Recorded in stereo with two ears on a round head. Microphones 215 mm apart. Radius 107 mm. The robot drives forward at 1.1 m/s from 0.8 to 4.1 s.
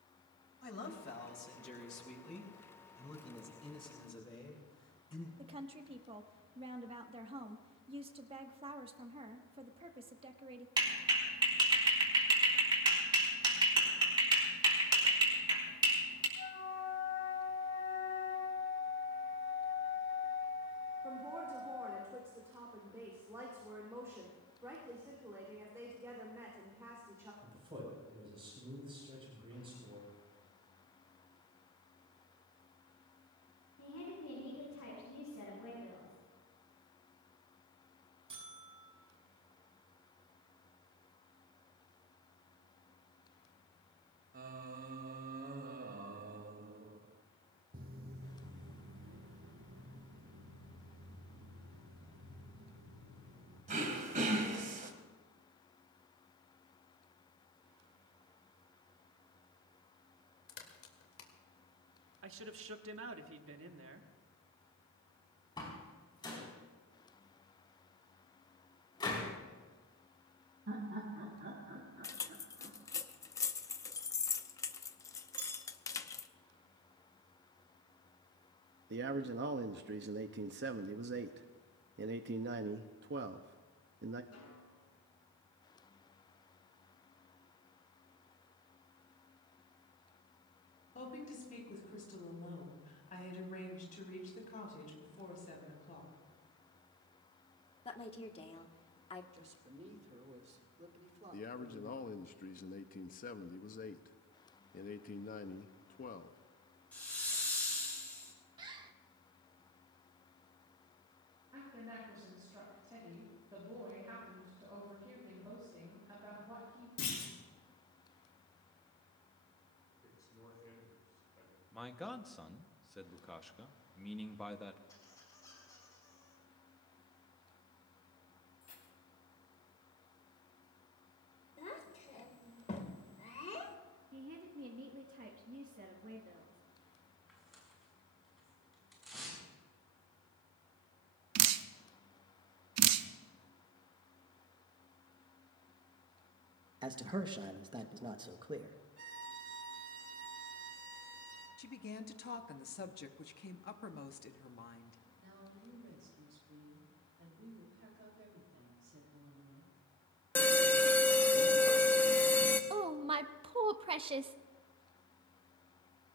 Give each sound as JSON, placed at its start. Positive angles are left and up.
{"t": 0.6, "sound": "a man speaking", "side_deg": 45, "distance_m": 3.5}
{"t": 5.4, "sound": "a woman speaking", "side_deg": -25, "distance_m": 1.4}
{"t": 10.8, "sound": "a clap", "side_deg": -20, "distance_m": 4.5}
{"t": 16.4, "sound": "a flute", "side_deg": 50, "distance_m": 3.5}
{"t": 21.0, "sound": "a woman speaking", "side_deg": -10, "distance_m": 3.0}
{"t": 27.4, "sound": "a man speaking", "side_deg": -25, "distance_m": 5.0}
{"t": 33.8, "sound": "a woman speaking", "side_deg": 65, "distance_m": 7.5}
{"t": 38.3, "sound": "a buzzer", "side_deg": -25, "distance_m": 9.0}
{"t": 44.3, "sound": "singing", "side_deg": -35, "distance_m": 0.7}
{"t": 47.7, "sound": "footsteps", "side_deg": -35, "distance_m": 1.6}
{"t": 53.7, "sound": "throat clearing", "side_deg": -35, "distance_m": 2.0}
{"t": 60.5, "sound": "a crack", "side_deg": 60, "distance_m": 2.5}
{"t": 62.2, "sound": "a man speaking", "side_deg": -60, "distance_m": 1.4}
{"t": 65.6, "sound": "a door slam", "side_deg": 20, "distance_m": 5.0}
{"t": 70.7, "sound": "laughter", "side_deg": -50, "distance_m": 1.6}
{"t": 72.0, "sound": "keys jangling", "side_deg": 15, "distance_m": 0.6}
{"t": 75.4, "sound": "a bell", "side_deg": -65, "distance_m": 3.0}
{"t": 78.9, "sound": "a man speaking", "side_deg": -45, "distance_m": 0.7}
{"t": 84.3, "sound": "a snare drum", "side_deg": 70, "distance_m": 8.0}
{"t": 91.0, "sound": "a woman speaking", "side_deg": 35, "distance_m": 5.5}
{"t": 97.8, "sound": "a woman speaking", "side_deg": 25, "distance_m": 1.5}
{"t": 99.3, "sound": "a man speaking", "side_deg": -30, "distance_m": 2.0}
{"t": 101.3, "sound": "a man speaking", "side_deg": 35, "distance_m": 0.7}
{"t": 106.9, "sound": "a hiss", "side_deg": 5, "distance_m": 4.5}
{"t": 108.6, "sound": "a bird", "side_deg": -20, "distance_m": 0.9}
{"t": 111.5, "sound": "a woman speaking", "side_deg": -15, "distance_m": 7.5}
{"t": 117.0, "sound": "a clunk", "side_deg": 60, "distance_m": 6.0}
{"t": 120.0, "sound": "a man speaking", "side_deg": 15, "distance_m": 6.5}
{"t": 121.7, "sound": "a man speaking", "side_deg": 0, "distance_m": 0.8}
{"t": 124.9, "sound": "a squeak", "side_deg": 15, "distance_m": 5.5}
{"t": 128.6, "sound": "keys jangling", "side_deg": 35, "distance_m": 4.0}
{"t": 131.6, "sound": "a child speaking", "side_deg": 30, "distance_m": 2.0}
{"t": 134.1, "sound": "a woman speaking", "side_deg": -35, "distance_m": 1.6}
{"t": 137.3, "sound": "tearing paper", "side_deg": 0, "distance_m": 7.0}
{"t": 141.3, "sound": "dripping", "side_deg": -70, "distance_m": 0.6}
{"t": 146.8, "sound": "a man speaking", "side_deg": -20, "distance_m": 1.0}
{"t": 149.0, "sound": "a violin", "side_deg": -50, "distance_m": 3.0}
{"t": 151.6, "sound": "a woman speaking", "side_deg": 40, "distance_m": 1.0}
{"t": 155.2, "sound": "a woman speaking", "side_deg": -45, "distance_m": 3.5}
{"t": 160.3, "sound": "an alarm", "side_deg": 10, "distance_m": 0.8}
{"t": 162.7, "sound": "a woman speaking", "side_deg": -25, "distance_m": 0.6}